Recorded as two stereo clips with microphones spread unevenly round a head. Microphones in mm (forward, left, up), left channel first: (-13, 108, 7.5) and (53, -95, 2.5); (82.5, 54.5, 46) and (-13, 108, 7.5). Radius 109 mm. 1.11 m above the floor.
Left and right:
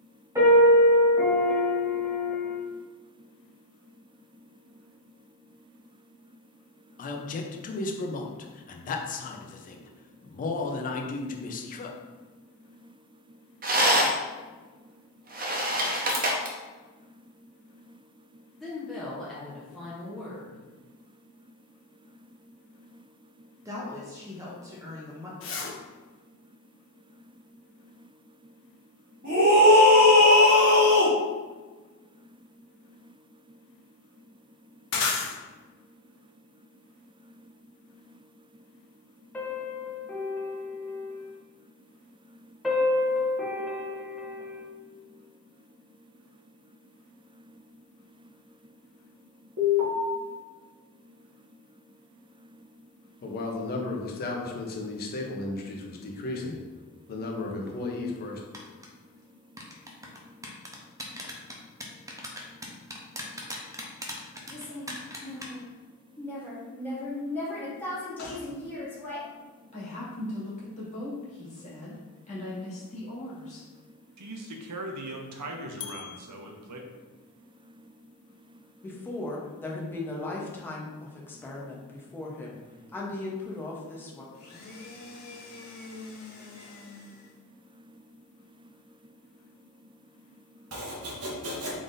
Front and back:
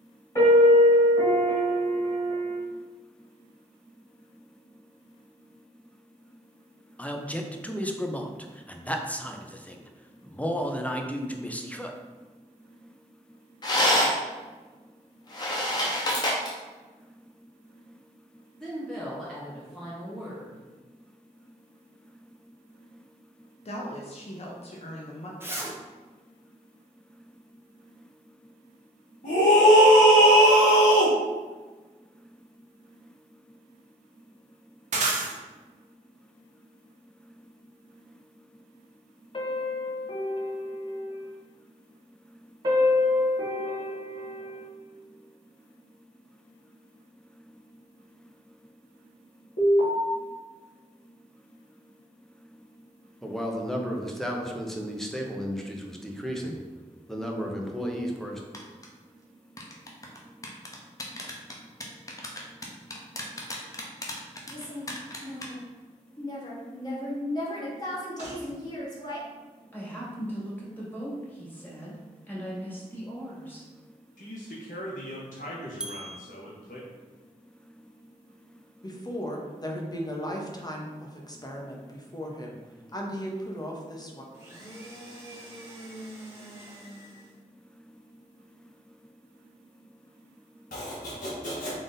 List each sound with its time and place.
0.3 s a piano: straight ahead, 1.3 m
7.0 s a man speaking: 55° left, 0.6 m
13.6 s a rattle: 30° right, 0.6 m
18.6 s a woman speaking: 160° right, 0.6 m
23.6 s a woman speaking: 5° left, 0.6 m
25.4 s a zipper: 80° left, 1.0 m
29.2 s a scream: 25° right, 1.0 m
34.9 s breaking glass: 135° left, 0.9 m
39.3 s a piano: 25° left, 0.6 m
42.6 s a piano: 160° right, 0.5 m
49.6 s an alarm: 20° right, 1.4 m
53.2 s a man speaking: 60° left, 0.8 m
58.5 s tapping: straight ahead, 0.5 m
64.5 s a woman speaking: 25° left, 2.0 m
68.2 s keys jangling: 130° left, 1.3 m
69.7 s a woman speaking: 50° left, 1.9 m
74.2 s a man speaking: 75° right, 0.6 m
75.8 s a bell: 75° left, 0.5 m
78.8 s a woman speaking: 25° left, 0.8 m
84.3 s a blender: 95° left, 1.8 m
90.7 s chopping: 60° right, 0.8 m